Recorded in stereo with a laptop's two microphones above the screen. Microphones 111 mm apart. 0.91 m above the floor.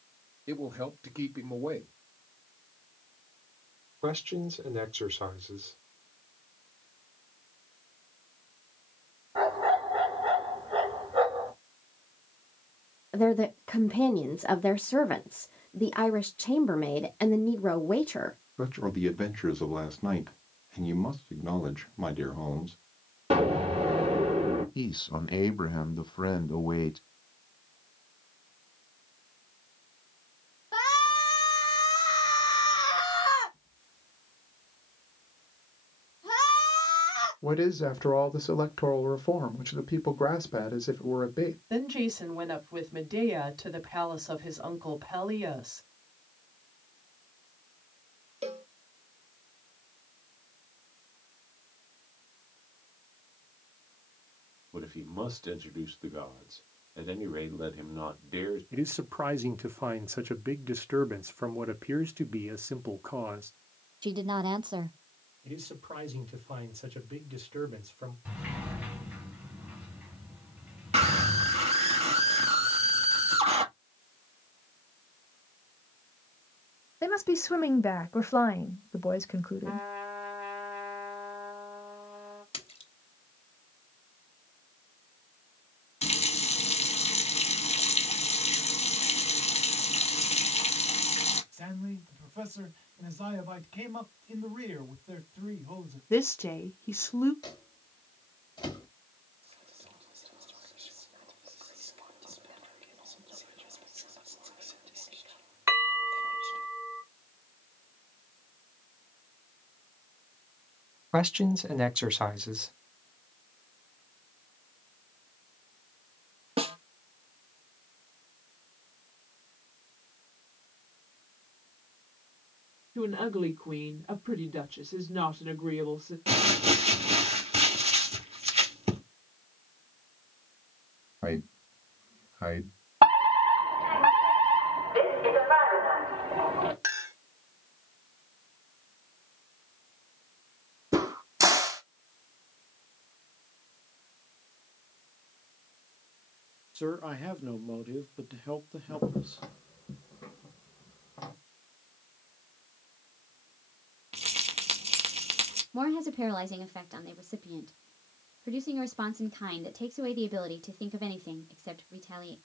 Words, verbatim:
It will help to keep him away. Questions and exercises. They're the companions of their servants, the Irish chambermaid and the Negro waiter. Such are the adventures of last night, and you must acknowledge, my dear Holmes. Peace on Abraham the friend await. What is, after all, this electoral reform, which the people grasp at as if it were a bait? Then Jason went up with Medea to the palace of his uncle Peleus. What if he must introduce the gods? At any rate, let him not dare. It is surprising to find such a big disturbance from what appears to be a simple cause. She did not answer. It is surprising to find such a big disturbance from... They must be swimming back or flying, the boys concluded. Stanley, the professor, and a Zyobite came up in the rear with their three hoses. This day he slew... Questions and exercises. To an ugly queen, a pretty duchess is not an agreeable situation. I... I... Sir, I have no motive but to help the helpless. More has a paralyzing effect on the recipient, producing a response in kind that takes away the ability to think of anything except retaliate.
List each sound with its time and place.
0.5 s a man speaking: 25° right (ahead or behind), 1.1 m
4.0 s a man speaking: 75° right (ahead or behind), 2.5 m
9.3 s a dog barking: 55° right (ahead or behind), 2.5 m
13.1 s a woman speaking: 15° left (ahead or behind), 0.5 m
18.6 s a man speaking: 5° left (ahead or behind), 0.9 m
23.3 s an explosion: 65° right (ahead or behind), 2 m
24.8 s a man speaking: 45° left (ahead or behind), 0.7 m
30.7 s a shout: 40° left (ahead or behind), 1.0 m
37.4 s a man speaking: 35° left (ahead or behind), 0.9 m
41.7 s a woman speaking: 35° right (ahead or behind), 2.5 m
48.4 s a cowbell: 75° right (ahead or behind), 0.8 m
54.7 s a man speaking: 35° right (ahead or behind), 1.3 m
58.7 s a man speaking: 20° right (ahead or behind), 0.7 m
64.0 s a woman speaking: 45° right (ahead or behind), 0.5 m
65.4 s a man speaking: 65° right (ahead or behind), 2 m
68.2 s a sliding door: 15° right (ahead or behind), 2.5 m
70.9 s a scream: 70° right (ahead or behind), 1.5 m
77.0 s a woman speaking: 25° left (ahead or behind), 0.6 m
79.6 s a trumpet: 5° right (ahead or behind), 1.6 m
82.5 s a splash: 60° left (ahead or behind), 0.9 m
86.0 s a running tap: 70° left (ahead or behind), 0.8 m
91.5 s a man speaking: 80° right, 3 m
96.1 s a woman speaking: 25° left (ahead or behind), 0.7 m
97.4 s a microwave: 40° left (ahead or behind), 1.3 m
99.4 s whispering: 65° right (ahead or behind), 1.1 m
105.7 s a bell: 25° right (ahead or behind), 1.6 m
111.1 s a man speaking: 10° right (ahead or behind), 1.0 m
116.6 s a snare drum: 60° right (ahead or behind), 0.7 m
123.0 s a woman speaking: 80° right, 2.5 m
126.3 s crumpling: 70° right (ahead or behind), 1.1 m
131.2 s a man speaking: 25° right (ahead or behind), 1.4 m
133.0 s a fire alarm: 60° right (ahead or behind), 3 m
136.8 s a clink: 25° right (ahead or behind), 0.5 m
140.9 s a crack: 30° right (ahead or behind), 0.8 m
146.8 s a man speaking: 10° right (ahead or behind), 0.8 m
148.9 s a crack: 30° left (ahead or behind), 1.1 m
154.1 s keys jangling: 70° right (ahead or behind), 0.6 m
155.7 s a woman speaking: 30° right (ahead or behind), 0.8 m